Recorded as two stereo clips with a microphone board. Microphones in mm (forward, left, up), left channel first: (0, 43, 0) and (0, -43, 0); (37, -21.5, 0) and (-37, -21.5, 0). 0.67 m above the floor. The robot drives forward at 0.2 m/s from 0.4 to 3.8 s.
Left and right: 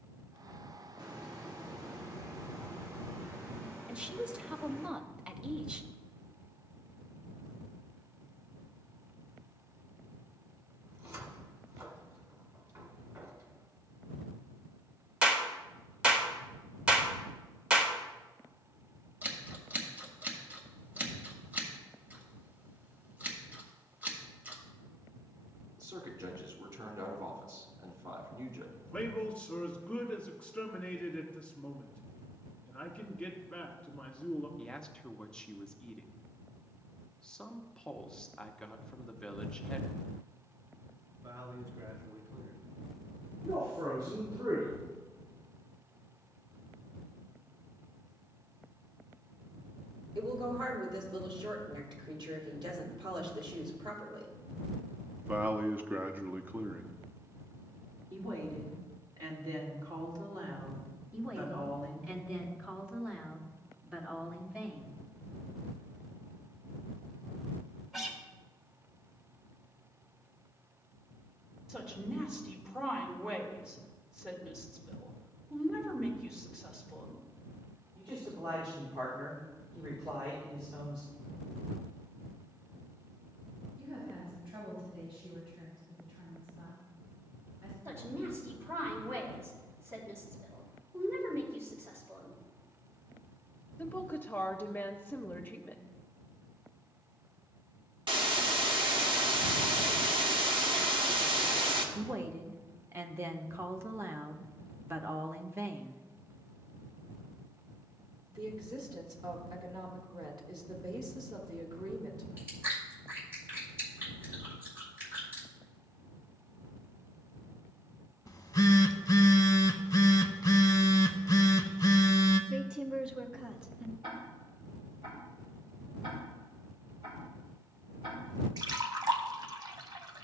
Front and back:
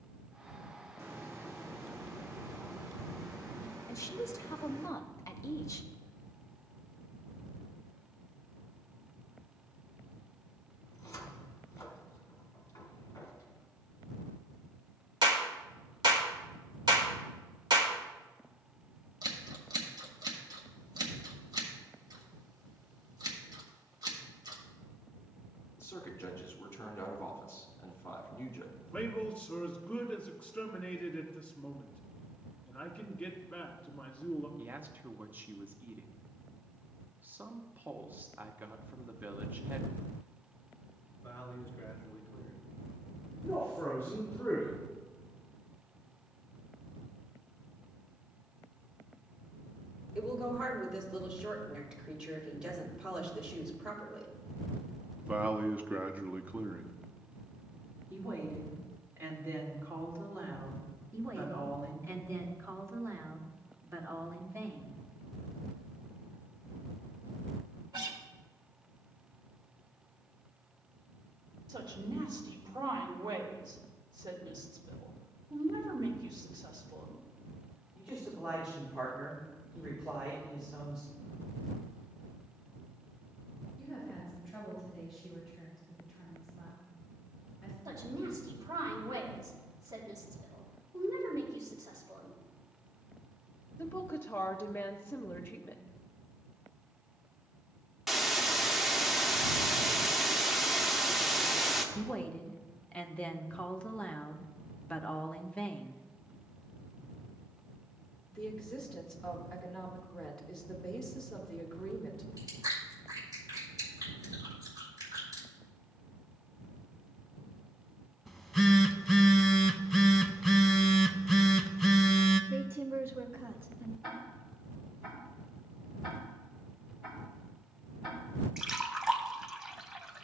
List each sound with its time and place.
1.0 s a hiss: 125° right, 1.1 m; by 4.9 s 145° right, 1.5 m
3.9 s a woman speaking: 15° right, 0.7 m
10.9 s a cupboard door: 45° right, 1.3 m
15.2 s a clap: 165° right, 1.5 m
19.2 s scissors: 160° right, 1.6 m
25.8 s a man speaking: 50° right, 2 m
28.8 s a man speaking: 40° left, 1.2 m
34.6 s a man speaking: 160° left, 0.6 m
41.1 s a man speaking: 55° right, 2.5 m
43.4 s a man speaking: 60° right, 4.5 m
50.1 s a woman speaking: 100° right, 3 m
55.2 s a man speaking: 135° right, 0.6 m
58.1 s a woman speaking: 125° right, 2 m
61.1 s a woman speaking: 160° right, 1.5 m
67.9 s a guitar: 175° right, 1.3 m
71.7 s a woman speaking: 175° right, 1.7 m
78.0 s a man speaking: 100° right, 3 m
83.8 s a woman speaking: 95° right, 3 m
87.8 s a woman speaking: 145° right, 3 m
93.8 s a woman speaking: 40° left, 0.6 m
98.1 s a hiss: 90° right, 0.9 m
102.0 s a woman speaking: 60° right, 0.7 m
108.3 s a woman speaking: 75° right, 1.8 m
112.4 s chewing: 150° right, 3.5 m
118.3 s a phone buzzing: 90° left, 0.7 m
122.5 s a woman speaking: 160° right, 0.8 m
124.0 s ticking: 90° right, 3.5 m
128.6 s a splash: 100° right, 0.7 m